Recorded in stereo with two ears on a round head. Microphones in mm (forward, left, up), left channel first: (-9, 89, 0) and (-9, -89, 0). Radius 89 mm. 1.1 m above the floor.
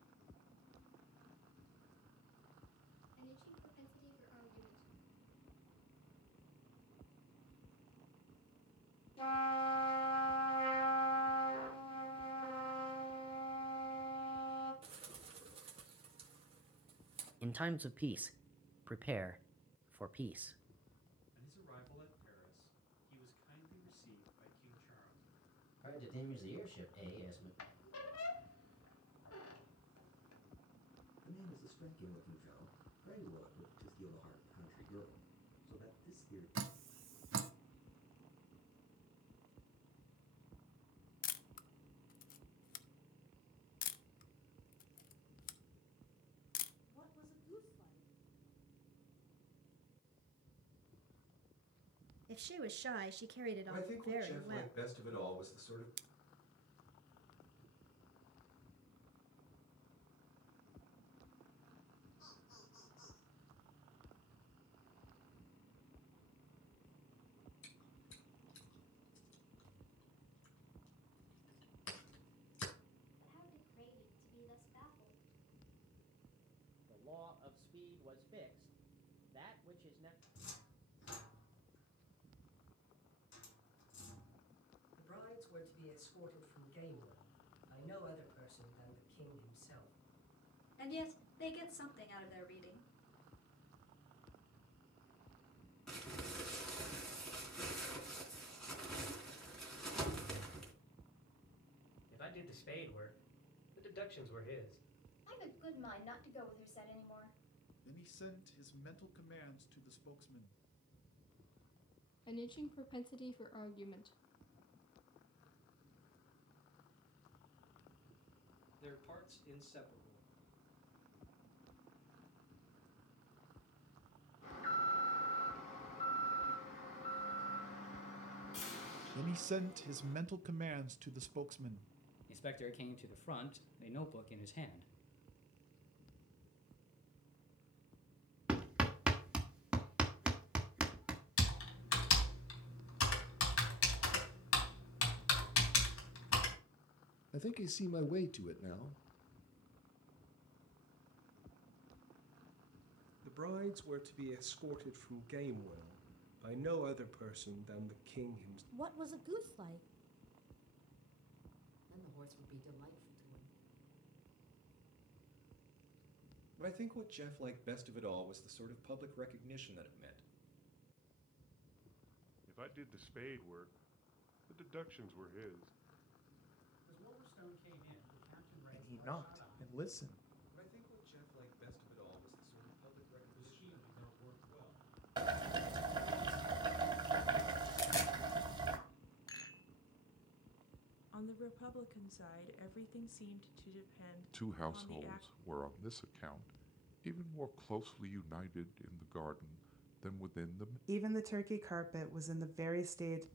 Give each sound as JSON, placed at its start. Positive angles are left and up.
{"t": 3.2, "sound": "a woman speaking", "side_deg": 55, "distance_m": 7.5}
{"t": 9.2, "sound": "a trumpet", "side_deg": 30, "distance_m": 3.5}
{"t": 14.8, "sound": "a bird", "side_deg": -30, "distance_m": 2.0}
{"t": 17.4, "sound": "a man speaking", "side_deg": -10, "distance_m": 0.6}
{"t": 21.4, "sound": "a man speaking", "side_deg": 60, "distance_m": 7.0}
{"t": 25.8, "sound": "a man speaking", "side_deg": 40, "distance_m": 6.0}
{"t": 27.6, "sound": "a squeak", "side_deg": 85, "distance_m": 1.5}
{"t": 31.2, "sound": "a man speaking", "side_deg": 70, "distance_m": 7.0}
{"t": 36.5, "sound": "dripping", "side_deg": -65, "distance_m": 1.4}
{"t": 41.2, "sound": "a camera shutter", "side_deg": 45, "distance_m": 0.6}
{"t": 46.9, "sound": "a woman speaking", "side_deg": 20, "distance_m": 3.0}
{"t": 52.3, "sound": "a woman speaking", "side_deg": -55, "distance_m": 1.0}
{"t": 53.7, "sound": "a man speaking", "side_deg": 65, "distance_m": 8.0}
{"t": 56.0, "sound": "scissors", "side_deg": -55, "distance_m": 0.6}
{"t": 62.2, "sound": "laughter", "side_deg": 45, "distance_m": 6.5}
{"t": 67.6, "sound": "chewing", "side_deg": 70, "distance_m": 7.5}
{"t": 73.2, "sound": "a woman speaking", "side_deg": 50, "distance_m": 8.0}
{"t": 76.9, "sound": "a man speaking", "side_deg": -20, "distance_m": 0.9}
{"t": 80.2, "sound": "a cupboard door", "side_deg": 65, "distance_m": 3.5}
{"t": 85.0, "sound": "a man speaking", "side_deg": 60, "distance_m": 7.5}
{"t": 90.8, "sound": "a woman speaking", "side_deg": 55, "distance_m": 3.5}
{"t": 95.9, "sound": "crumpling", "side_deg": 5, "distance_m": 3.0}
{"t": 102.1, "sound": "a man speaking", "side_deg": 55, "distance_m": 4.5}
{"t": 105.3, "sound": "a woman speaking", "side_deg": 35, "distance_m": 5.0}
{"t": 107.8, "sound": "a man speaking", "side_deg": 60, "distance_m": 1.5}
{"t": 112.3, "sound": "a woman speaking", "side_deg": 25, "distance_m": 1.0}
{"t": 118.8, "sound": "a man speaking", "side_deg": 35, "distance_m": 3.0}
{"t": 124.4, "sound": "an alarm", "side_deg": 35, "distance_m": 3.0}
{"t": 129.2, "sound": "a man speaking", "side_deg": -40, "distance_m": 0.9}
{"t": 132.3, "sound": "a man speaking", "side_deg": 35, "distance_m": 1.2}
{"t": 138.5, "sound": "hammering", "side_deg": -5, "distance_m": 1.7}
{"t": 141.4, "sound": "typing on a keyboard", "side_deg": 80, "distance_m": 3.0}
{"t": 147.3, "sound": "a man speaking", "side_deg": 40, "distance_m": 0.8}
{"t": 153.2, "sound": "a man speaking", "side_deg": -60, "distance_m": 1.3}
{"t": 158.7, "sound": "a woman speaking", "side_deg": -25, "distance_m": 0.8}
{"t": 161.9, "sound": "a woman speaking", "side_deg": -75, "distance_m": 3.0}
{"t": 166.6, "sound": "a man speaking", "side_deg": -40, "distance_m": 1.7}
{"t": 172.5, "sound": "a man speaking", "side_deg": -5, "distance_m": 0.9}
{"t": 176.9, "sound": "a man speaking", "side_deg": 85, "distance_m": 4.0}
{"t": 178.7, "sound": "a man speaking", "side_deg": 15, "distance_m": 0.8}
{"t": 180.5, "sound": "a man speaking", "side_deg": 70, "distance_m": 3.5}
{"t": 183.2, "sound": "a man speaking", "side_deg": 40, "distance_m": 6.0}
{"t": 185.2, "sound": "boiling", "side_deg": -25, "distance_m": 2.0}
{"t": 187.8, "sound": "tearing paper", "side_deg": 20, "distance_m": 2.0}
{"t": 189.3, "sound": "a rattle", "side_deg": 20, "distance_m": 0.7}
{"t": 191.1, "sound": "a woman speaking", "side_deg": 70, "distance_m": 1.0}
{"t": 194.2, "sound": "a man speaking", "side_deg": 5, "distance_m": 0.6}
{"t": 200.9, "sound": "a woman speaking", "side_deg": -15, "distance_m": 0.7}